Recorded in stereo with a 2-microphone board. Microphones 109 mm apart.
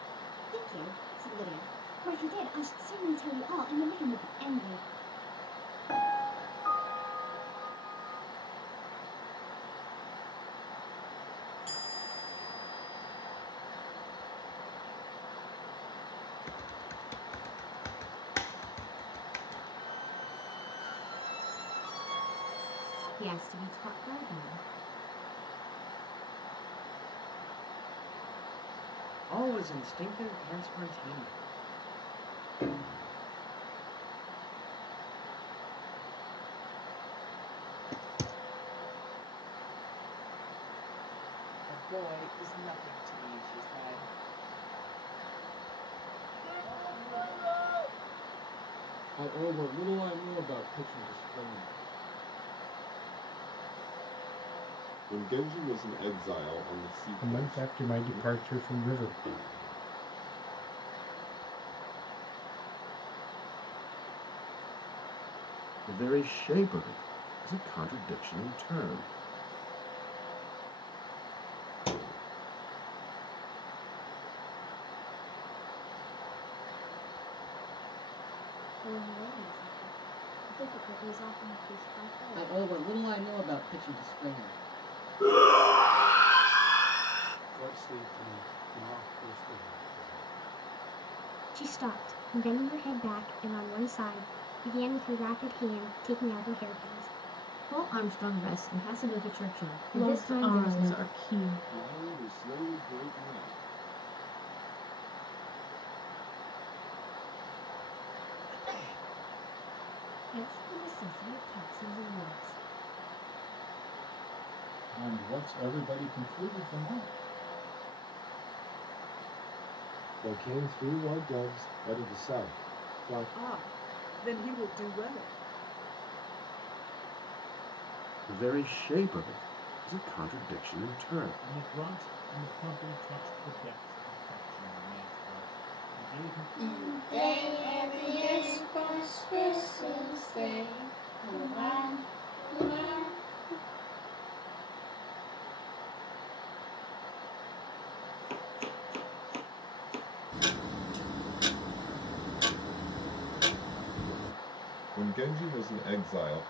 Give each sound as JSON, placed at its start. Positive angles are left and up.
{"t": 0.5, "sound": "a woman speaking", "side_deg": -65, "distance_m": 3.5}
{"t": 5.9, "sound": "a piano", "side_deg": 30, "distance_m": 2.5}
{"t": 11.7, "sound": "a chime", "side_deg": -85, "distance_m": 2.5}
{"t": 16.5, "sound": "typing on a keyboard", "side_deg": 25, "distance_m": 0.7}
{"t": 19.8, "sound": "a squeak", "side_deg": -65, "distance_m": 2.5}
{"t": 23.2, "sound": "a woman speaking", "side_deg": -20, "distance_m": 1.1}
{"t": 29.3, "sound": "a man speaking", "side_deg": -5, "distance_m": 1.8}
{"t": 32.6, "sound": "a piano", "side_deg": 30, "distance_m": 0.6}
{"t": 37.9, "sound": "a crack", "side_deg": -25, "distance_m": 0.6}
{"t": 41.7, "sound": "a woman speaking", "side_deg": -50, "distance_m": 4.0}
{"t": 46.4, "sound": "a shout", "side_deg": -55, "distance_m": 3.5}
{"t": 49.2, "sound": "a man speaking", "side_deg": -50, "distance_m": 3.5}
{"t": 55.1, "sound": "a man speaking", "side_deg": -45, "distance_m": 2.5}
{"t": 57.2, "sound": "a man speaking", "side_deg": 10, "distance_m": 1.4}
{"t": 59.2, "sound": "a piano", "side_deg": -75, "distance_m": 3.0}
{"t": 65.9, "sound": "a man speaking", "side_deg": 20, "distance_m": 1.2}
{"t": 71.9, "sound": "a thud", "side_deg": 65, "distance_m": 1.5}
{"t": 78.8, "sound": "a woman speaking", "side_deg": 25, "distance_m": 1.9}
{"t": 82.3, "sound": "a man speaking", "side_deg": -40, "distance_m": 1.9}
{"t": 85.2, "sound": "a shout", "side_deg": 25, "distance_m": 1.4}
{"t": 87.5, "sound": "a man speaking", "side_deg": -40, "distance_m": 3.5}
{"t": 91.5, "sound": "a woman speaking", "side_deg": 0, "distance_m": 1.1}
{"t": 97.7, "sound": "a woman speaking", "side_deg": 20, "distance_m": 1.1}
{"t": 99.9, "sound": "a woman speaking", "side_deg": 40, "distance_m": 1.3}
{"t": 101.7, "sound": "a man speaking", "side_deg": -55, "distance_m": 3.5}
{"t": 108.5, "sound": "a sneeze", "side_deg": -40, "distance_m": 2.5}
{"t": 110.3, "sound": "a woman speaking", "side_deg": 65, "distance_m": 2.5}
{"t": 114.9, "sound": "a man speaking", "side_deg": -60, "distance_m": 3.0}
{"t": 120.2, "sound": "a man speaking", "side_deg": -45, "distance_m": 2.5}
{"t": 123.3, "sound": "a woman speaking", "side_deg": 15, "distance_m": 1.2}
{"t": 128.3, "sound": "a man speaking", "side_deg": -20, "distance_m": 1.2}
{"t": 131.4, "sound": "a man speaking", "side_deg": -65, "distance_m": 3.0}
{"t": 136.6, "sound": "singing", "side_deg": 55, "distance_m": 1.5}
{"t": 142.6, "sound": "a piano", "side_deg": 35, "distance_m": 1.0}
{"t": 148.3, "sound": "chopping", "side_deg": -75, "distance_m": 0.7}
{"t": 150.3, "sound": "ticking", "side_deg": -45, "distance_m": 1.4}
{"t": 155.0, "sound": "a man speaking", "side_deg": 30, "distance_m": 2.5}